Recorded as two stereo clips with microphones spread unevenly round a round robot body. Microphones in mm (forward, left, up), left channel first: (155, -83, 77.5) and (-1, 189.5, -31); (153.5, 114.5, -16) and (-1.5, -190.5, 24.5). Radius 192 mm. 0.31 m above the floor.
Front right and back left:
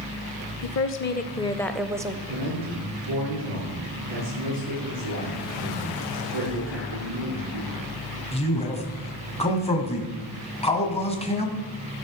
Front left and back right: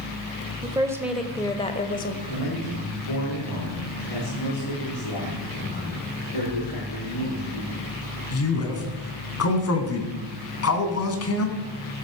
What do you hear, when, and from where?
0.6 s a woman speaking: 45° right, 1.1 m; by 2.1 s 95° left, 1.3 m
2.2 s a man speaking: 105° left, 9 m
8.3 s a man speaking: 20° left, 3 m